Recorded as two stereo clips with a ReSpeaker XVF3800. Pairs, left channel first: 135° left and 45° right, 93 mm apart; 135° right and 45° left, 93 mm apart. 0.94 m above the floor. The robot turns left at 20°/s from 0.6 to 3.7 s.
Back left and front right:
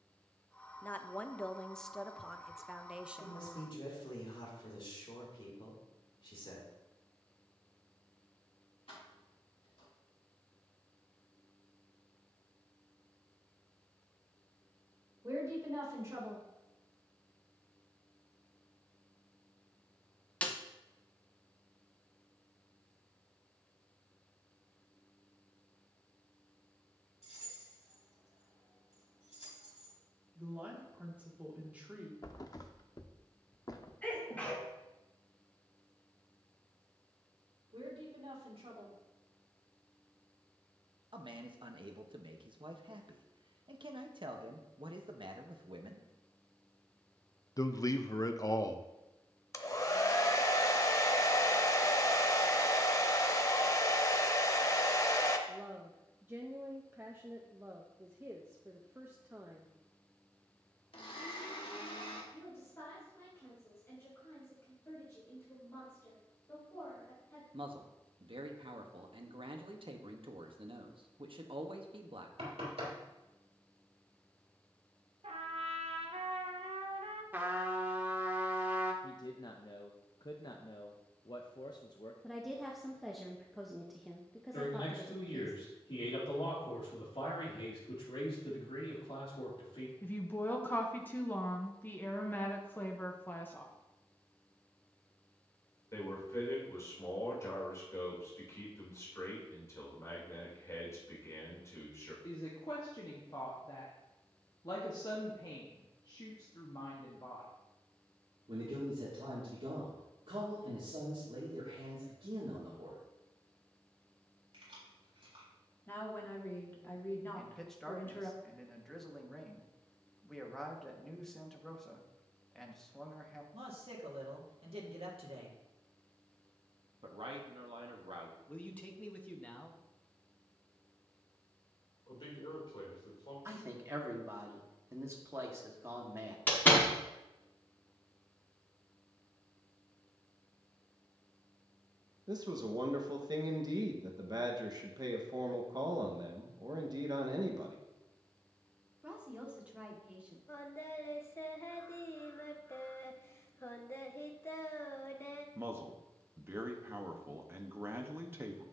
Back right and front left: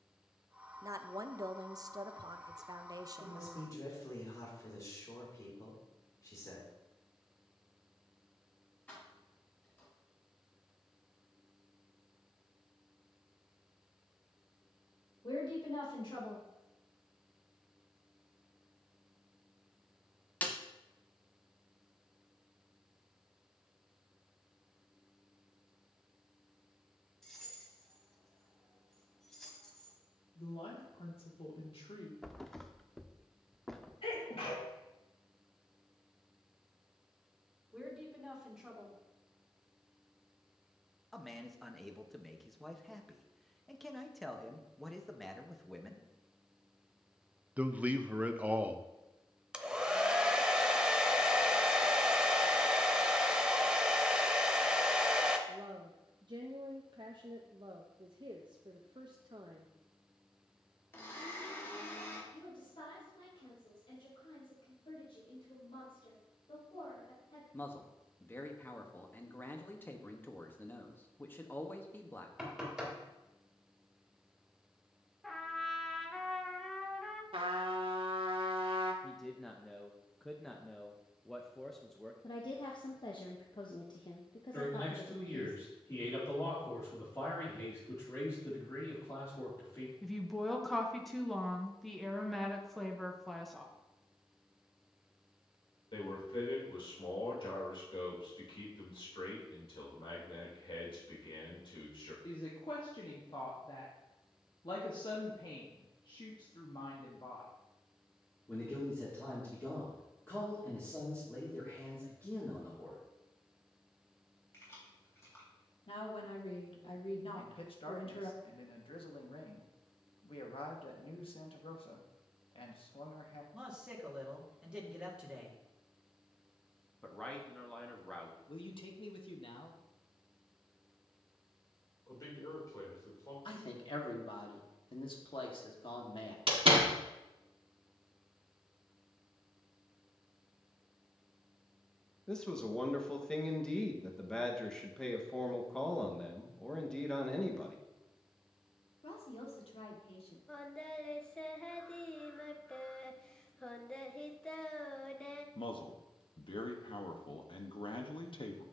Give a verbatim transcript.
Not one building stood upon its It must foundations. be dreadfully hot for the shore people, she said. We're deep enough in trouble. The life principle intrigued. We're deep enough in trouble. A man is unable to make his wife happy. And can I tell him what is the matter with women? Don't leave her at all. Love, genuine, passionate love is his for the first time. You have despised my counsels, and your crimes have converted you into a monster, the horror of heaven. Muzzle, very powerful and grandly tapering towards the nose, which should always be black. He did not know, could not know, what force was working. But I did have some pleasure in proposing it to him, because During I the next two years, he ate up the law course with a fiery haste which raised the degree of class work to feet. If you boil coffee too long, the aromatic flavor flies off. They were fitted with small gyroscopes to keep them straight until the magnetic heads began to shift. It is a questioning thought that, like a sudden pain, shoots through mind and body. When the Gilneys had time to be gone, Connell and his sons laid their hands again on the board. Now when I read, I read not in pitch darkness and in a drizzling rain, we arrived at New Santa Rosa and swung our hats. I was sick a little and didn't get up today. But right in our line of route. Will you take me with you now? A big airplane flew close. I think everybody in this place has gone mad. This was a wonderful thing indeed, that the Badgers should pay a formal call on them, or indeed on anybody. Rossi also tried patience. Muzzle, very powerful and gradually tapered.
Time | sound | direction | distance
0.8 | a woman speaking | 75° left | 0.5 m
3.2 | a man speaking | straight behind | 2.5 m
8.9 | keys jangling | 155° left | 3.5 m
15.2 | a woman speaking | 100° right | 3 m
20.4 | a snare drum | 175° right | 0.9 m
27.2 | keys jangling | 140° left | 4 m
30.4 | a woman speaking | 120° right | 2 m
32.2 | a thud | 140° left | 0.5 m
34.0 | a sneeze | 150° right | 3 m
37.7 | a woman speaking | 40° right | 2.5 m
41.1 | a man speaking | 45° right | 0.9 m
47.6 | a man speaking | 110° left | 0.5 m
49.5 | a hair dryer | 120° left | 0.8 m
55.5 | a woman speaking | 20° left | 0.7 m
60.9 | a blender | 160° left | 1.5 m
62.3 | a woman speaking | 160° right | 4.5 m
67.5 | a man speaking | 70° right | 1.1 m
72.4 | knocking | 40° right | 2.5 m
75.2 | a trumpet | 50° right | 0.8 m
77.3 | a trumpet | 25° left | 1.0 m
79.0 | a man speaking | 140° left | 0.6 m
82.2 | a woman speaking | 135° right | 0.8 m
84.5 | a man speaking | 165° left | 2.5 m
90.0 | a woman speaking | 135° left | 0.8 m
95.9 | a man speaking | 165° right | 3 m
102.2 | a woman speaking | 175° right | 1.2 m
108.5 | a man speaking | 65° right | 2 m
114.5 | keys jangling | 75° right | 3.5 m
115.9 | a woman speaking | 155° right | 1.7 m
117.4 | a man speaking | 140° right | 1.4 m
123.5 | a man speaking | 35° right | 1.7 m
127.0 | a man speaking | 55° right | 1.2 m
128.5 | a man speaking | 150° right | 1.1 m
132.1 | a man speaking | 170° left | 3 m
133.4 | a man speaking | 105° right | 1.5 m
136.5 | a door slam | 65° left | 1.4 m
142.3 | a man speaking | 55° right | 1.1 m
149.0 | a woman speaking | 120° right | 1.7 m
150.5 | singing | 155° left | 0.8 m
155.6 | a man speaking | 110° right | 1.0 m